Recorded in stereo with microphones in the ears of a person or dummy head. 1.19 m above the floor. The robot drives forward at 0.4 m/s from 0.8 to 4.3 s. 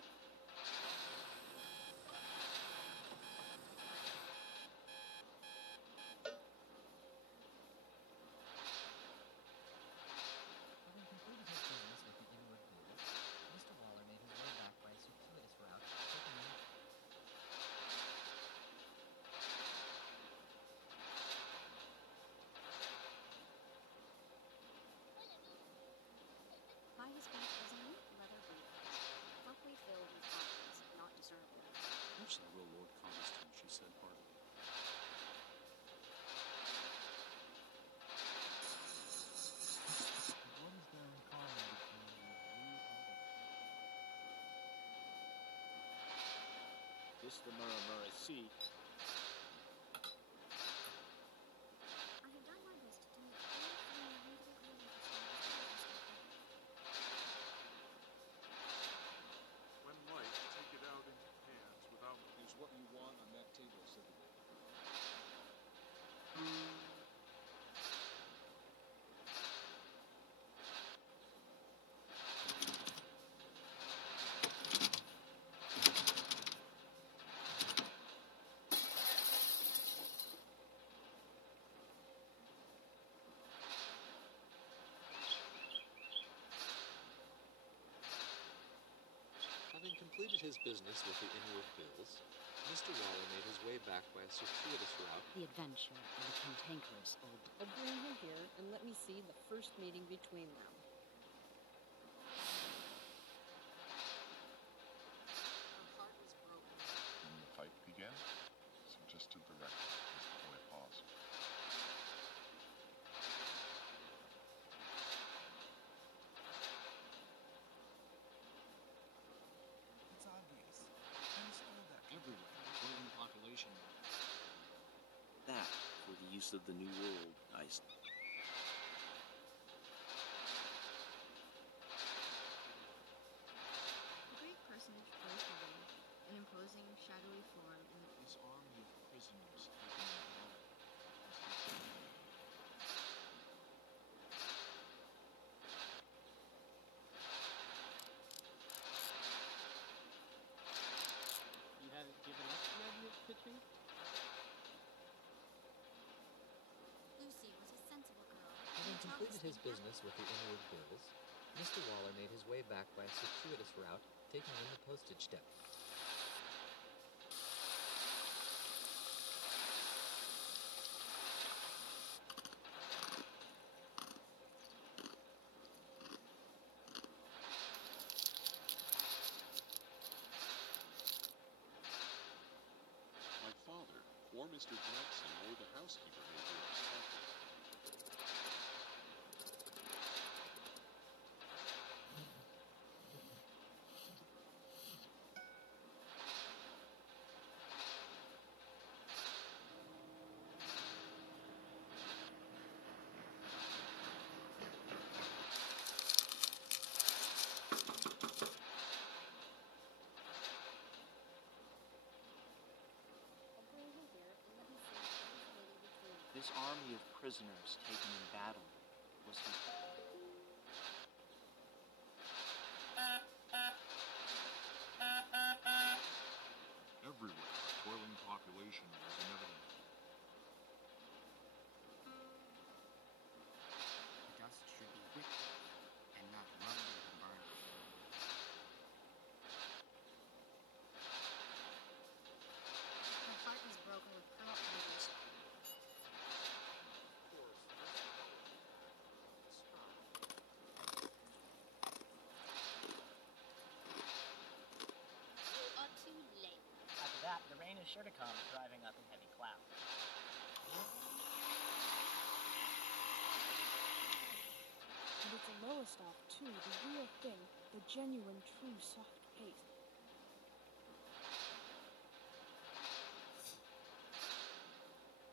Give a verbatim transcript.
Having concluded his business with the inward view, Mister Waller made his way back by a circuitous route, taking in By his feet was a neat leather briefcase, promptly filled with objects not discernible. Actually, I will, Lord Coniston, she said heartily. What is there in common between these blue objects? This the Murra Murra Sea. I have done my best to make everything readable and interesting. When light, take it out in your hands without... Is what you want on that table, said the Having completed his business with the inward bills, Mister Waller made his way back by a circuitous route. The adventure of the cantankerous old... I'll bring him here and let me see the first meeting between them. Her heart was broken. When the fight began, suggested the rector as the boy paused. It's obvious. Everywhere, growing population. That, for the use of the New World, I... The great personage rose away, an imposing, shadowy form in the... This army of prisoners taken in water. Haven't given up the idea of pitching? Lucy was a sensible girl. Having completed his business with the inward bills, Mister Waller made his way back by a circuitous route, taking in the postage stamp. Or Mister Jackson, or the housekeeper may do us something. This army of prisoners taken in battle was his... Everywhere, a toiling population was inevitable. The dust should be whipped and not rubbed and burned. Her heart was broken with Colonel Andrews. That, the rain is sure to come, driving up in heavy clouds. And it's a Lowestoft, too, the real thing, the genuine, true, soft paste.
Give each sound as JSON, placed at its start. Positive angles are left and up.
{"t": 1.6, "sound": "an alarm clock", "side_deg": -80}
{"t": 6.2, "sound": "a cowbell", "side_deg": 0}
{"t": 10.9, "sound": "a man speaking", "side_deg": 80}
{"t": 25.2, "sound": "a child speaking", "side_deg": 65}
{"t": 26.9, "sound": "a woman speaking", "side_deg": 75}
{"t": 32.2, "sound": "a man speaking", "side_deg": -35}
{"t": 38.6, "sound": "scissors", "side_deg": -80}
{"t": 40.4, "sound": "a man speaking", "side_deg": 80}
{"t": 42.2, "sound": "a violin", "side_deg": 40}
{"t": 47.2, "sound": "a man speaking", "side_deg": 30}
{"t": 48.6, "sound": "a clink", "side_deg": 5}
{"t": 49.9, "sound": "a cupboard door", "side_deg": -25}
{"t": 52.2, "sound": "a woman speaking", "side_deg": -65}
{"t": 59.8, "sound": "a man speaking", "side_deg": 75}
{"t": 62.4, "sound": "a man speaking", "side_deg": -30}
{"t": 66.3, "sound": "a piano", "side_deg": -80}
{"t": 72.4, "sound": "a rattle", "side_deg": 65}
{"t": 78.7, "sound": "breaking glass", "side_deg": 15}
{"t": 85.1, "sound": "a bird", "side_deg": -30}
{"t": 89.7, "sound": "a man speaking", "side_deg": -45}
{"t": 95.3, "sound": "a woman speaking", "side_deg": 5}
{"t": 97.6, "sound": "a woman speaking", "side_deg": -30}
{"t": 102.2, "sound": "a whoosh", "side_deg": -45}
{"t": 105.8, "sound": "a woman speaking", "side_deg": -80}
{"t": 107.2, "sound": "a man speaking", "side_deg": 5}
{"t": 120.1, "sound": "a woman speaking", "side_deg": -50}
{"t": 122.1, "sound": "a man speaking", "side_deg": -35}
{"t": 125.5, "sound": "a man speaking", "side_deg": 45}
{"t": 127.9, "sound": "a scream", "side_deg": 35}
{"t": 134.3, "sound": "a woman speaking", "side_deg": 65}
{"t": 138.2, "sound": "a man speaking", "side_deg": 35}
{"t": 141.7, "sound": "an explosion", "side_deg": 50}
{"t": 148.0, "sound": "cutlery clinking", "side_deg": 30}
{"t": 151.8, "sound": "a man speaking", "side_deg": -10}
{"t": 157.2, "sound": "a woman speaking", "side_deg": -75}
{"t": 158.8, "sound": "a man speaking", "side_deg": 60}
{"t": 165.5, "sound": "a running tap", "side_deg": 70}
{"t": 172.3, "sound": "chewing", "side_deg": 90}
{"t": 177.7, "sound": "crumpling", "side_deg": -25}
{"t": 183.4, "sound": "a man speaking", "side_deg": -25}
{"t": 187.7, "sound": "a camera shutter", "side_deg": 20}
{"t": 192.1, "sound": "a whoosh", "side_deg": 30}
{"t": 195.4, "sound": "a guitar", "side_deg": -45}
{"t": 199.7, "sound": "running footsteps", "side_deg": -25}
{"t": 205.6, "sound": "crumpling", "side_deg": 80}
{"t": 207.7, "sound": "knocking", "side_deg": -60}
{"t": 213.6, "sound": "a woman speaking", "side_deg": -20}
{"t": 216.3, "sound": "a man speaking", "side_deg": 5}
{"t": 219.7, "sound": "a ringtone", "side_deg": 25}
{"t": 223.0, "sound": "a car horn", "side_deg": -15}
{"t": 227.0, "sound": "a man speaking", "side_deg": 0}
{"t": 232.1, "sound": "a piano", "side_deg": 55}
{"t": 234.3, "sound": "a man speaking", "side_deg": -45}
{"t": 237.3, "sound": "a whoosh", "side_deg": 10}
{"t": 243.3, "sound": "a woman speaking", "side_deg": 70}
{"t": 245.6, "sound": "a squeak", "side_deg": 5}
{"t": 247.0, "sound": "a man speaking", "side_deg": 80}
{"t": 250.1, "sound": "chewing", "side_deg": 65}
{"t": 255.5, "sound": "a woman speaking", "side_deg": -45}
{"t": 257.0, "sound": "a man speaking", "side_deg": 0}
{"t": 260.6, "sound": "a blender", "side_deg": 35}
{"t": 265.2, "sound": "a woman speaking", "side_deg": -30}
{"t": 273.3, "sound": "a whoosh", "side_deg": 55}